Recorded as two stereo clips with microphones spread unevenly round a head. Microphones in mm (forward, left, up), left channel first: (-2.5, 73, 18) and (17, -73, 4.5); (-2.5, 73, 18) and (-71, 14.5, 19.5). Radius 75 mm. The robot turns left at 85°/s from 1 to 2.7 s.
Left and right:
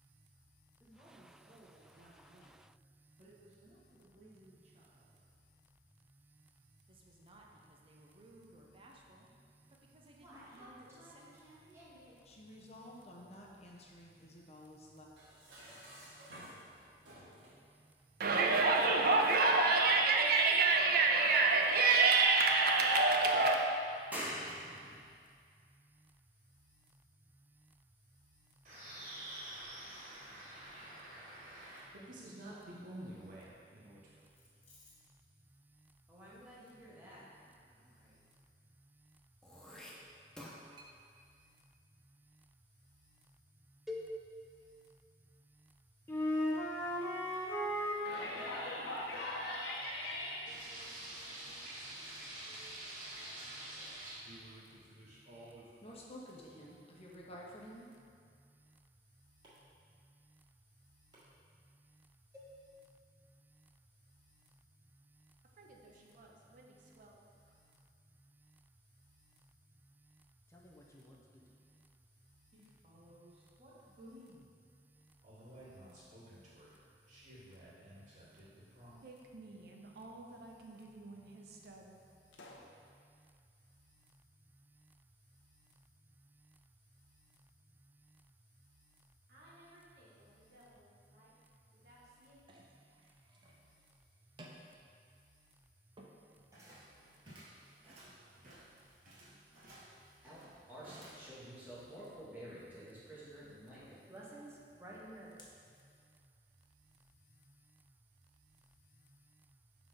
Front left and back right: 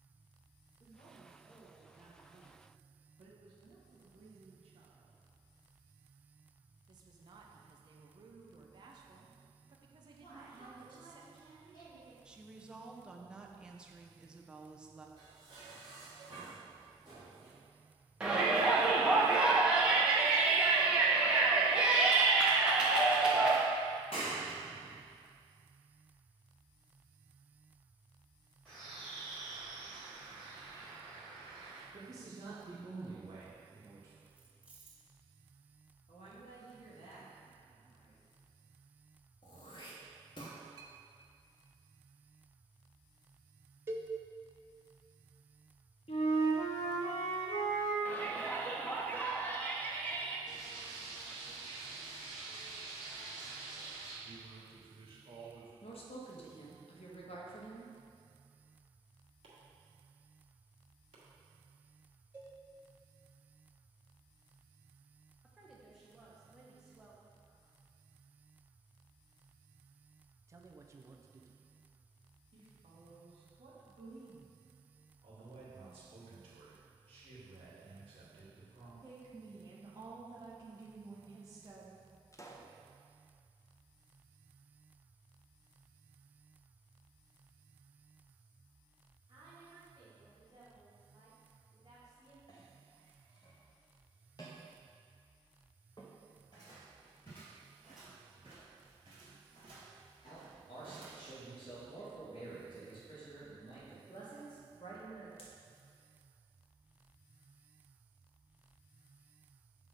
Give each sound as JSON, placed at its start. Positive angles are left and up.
{"t": 0.8, "sound": "a man speaking", "azimuth_deg": 15, "distance_m": 1.0}
{"t": 6.9, "sound": "a woman speaking", "azimuth_deg": -120, "distance_m": 0.7}
{"t": 10.2, "sound": "a woman speaking", "azimuth_deg": -10, "distance_m": 1.6}
{"t": 12.2, "sound": "a woman speaking", "azimuth_deg": 140, "distance_m": 0.8}
{"t": 15.2, "sound": "dishes clattering", "azimuth_deg": -75, "distance_m": 1.5}
{"t": 18.2, "sound": "a shout", "azimuth_deg": -55, "distance_m": 0.7}
{"t": 24.1, "sound": "a clap", "azimuth_deg": -5, "distance_m": 1.1}
{"t": 28.6, "sound": "a bird", "azimuth_deg": -45, "distance_m": 2.0}
{"t": 31.9, "sound": "a man speaking", "azimuth_deg": -85, "distance_m": 1.0}
{"t": 34.3, "sound": "keys jangling", "azimuth_deg": 145, "distance_m": 1.3}
{"t": 36.1, "sound": "a woman speaking", "azimuth_deg": -5, "distance_m": 1.6}
{"t": 39.4, "sound": "throat clearing", "azimuth_deg": 15, "distance_m": 0.8}
{"t": 40.8, "sound": "a clink", "azimuth_deg": -135, "distance_m": 0.5}
{"t": 43.9, "sound": "a cowbell", "azimuth_deg": -160, "distance_m": 0.5}
{"t": 46.1, "sound": "a flute", "azimuth_deg": 20, "distance_m": 0.7}
{"t": 48.0, "sound": "a shout", "azimuth_deg": 115, "distance_m": 1.0}
{"t": 50.5, "sound": "frying", "azimuth_deg": -55, "distance_m": 2.0}
{"t": 54.2, "sound": "a man speaking", "azimuth_deg": -115, "distance_m": 1.5}
{"t": 55.8, "sound": "a woman speaking", "azimuth_deg": 45, "distance_m": 1.0}
{"t": 59.4, "sound": "chopping", "azimuth_deg": -145, "distance_m": 1.5}
{"t": 62.3, "sound": "a cowbell", "azimuth_deg": -140, "distance_m": 1.1}
{"t": 65.4, "sound": "a woman speaking", "azimuth_deg": -55, "distance_m": 0.8}
{"t": 70.5, "sound": "a man speaking", "azimuth_deg": 170, "distance_m": 0.6}
{"t": 72.5, "sound": "a woman speaking", "azimuth_deg": -130, "distance_m": 1.6}
{"t": 75.2, "sound": "a man speaking", "azimuth_deg": -125, "distance_m": 2.5}
{"t": 79.0, "sound": "a woman speaking", "azimuth_deg": -75, "distance_m": 0.7}
{"t": 82.3, "sound": "a pop", "azimuth_deg": 95, "distance_m": 0.6}
{"t": 89.3, "sound": "a woman speaking", "azimuth_deg": -75, "distance_m": 2.0}
{"t": 92.5, "sound": "a clink", "azimuth_deg": -25, "distance_m": 0.7}
{"t": 96.4, "sound": "footsteps", "azimuth_deg": -10, "distance_m": 2.0}
{"t": 100.2, "sound": "a man speaking", "azimuth_deg": -5, "distance_m": 2.0}
{"t": 104.1, "sound": "a woman speaking", "azimuth_deg": -10, "distance_m": 1.2}
{"t": 105.4, "sound": "a pop", "azimuth_deg": 35, "distance_m": 1.0}